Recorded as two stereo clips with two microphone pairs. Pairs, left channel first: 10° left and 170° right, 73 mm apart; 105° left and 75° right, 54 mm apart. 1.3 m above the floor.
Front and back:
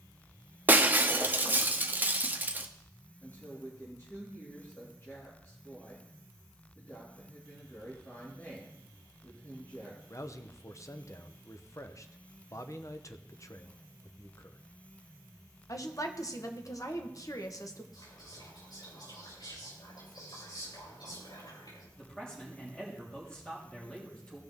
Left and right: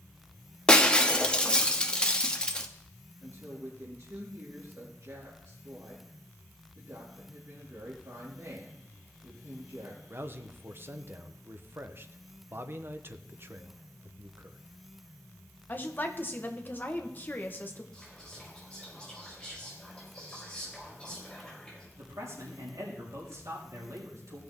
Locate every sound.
0.7 s breaking glass: 155° left, 0.8 m
3.2 s a woman speaking: 45° right, 2.5 m
10.1 s a man speaking: 35° right, 0.7 m
15.7 s a woman speaking: 50° left, 1.2 m
17.9 s whispering: 30° left, 6.5 m
22.0 s a man speaking: 65° right, 3.5 m